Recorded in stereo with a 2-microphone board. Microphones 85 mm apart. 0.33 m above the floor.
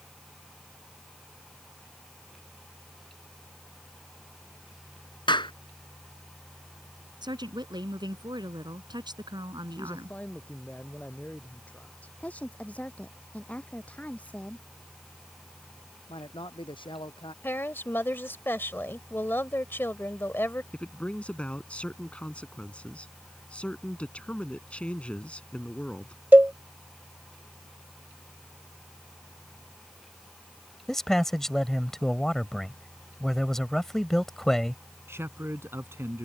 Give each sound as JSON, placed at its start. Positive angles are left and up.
{"t": 5.3, "sound": "a clap", "side_deg": 70}
{"t": 7.2, "sound": "a woman speaking", "side_deg": -60}
{"t": 9.8, "sound": "a man speaking", "side_deg": 15}
{"t": 12.2, "sound": "a woman speaking", "side_deg": 15}
{"t": 16.1, "sound": "a man speaking", "side_deg": 75}
{"t": 17.4, "sound": "a woman speaking", "side_deg": 25}
{"t": 20.7, "sound": "a man speaking", "side_deg": 15}
{"t": 26.3, "sound": "a cowbell", "side_deg": -20}
{"t": 30.9, "sound": "a man speaking", "side_deg": 5}
{"t": 35.1, "sound": "a man speaking", "side_deg": -30}